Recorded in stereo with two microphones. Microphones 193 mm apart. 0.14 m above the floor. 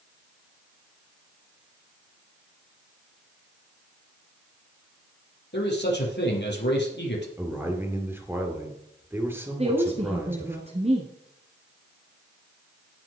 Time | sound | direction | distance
5.5 | a man speaking | 65° left (ahead or behind) | 4.5 m
7.4 | a man speaking | 10° right (ahead or behind) | 3 m
9.6 | a woman speaking | 35° right (ahead or behind) | 1.6 m